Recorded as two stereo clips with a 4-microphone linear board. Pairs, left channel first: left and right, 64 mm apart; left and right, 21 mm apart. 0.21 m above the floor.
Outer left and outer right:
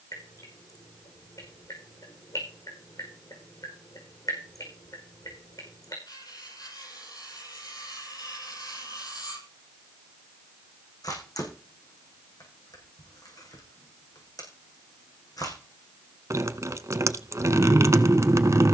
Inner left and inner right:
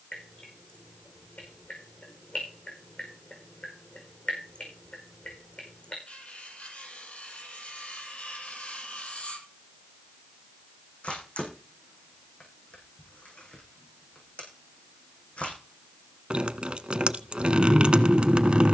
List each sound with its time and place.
0.1 s dripping: 60° left (ahead or behind), 5 m
6.1 s cutlery clinking: 80° left, 4.5 m
11.0 s a camera shutter: 70° left (ahead or behind), 5.5 m
16.3 s dripping: 50° right (ahead or behind), 0.7 m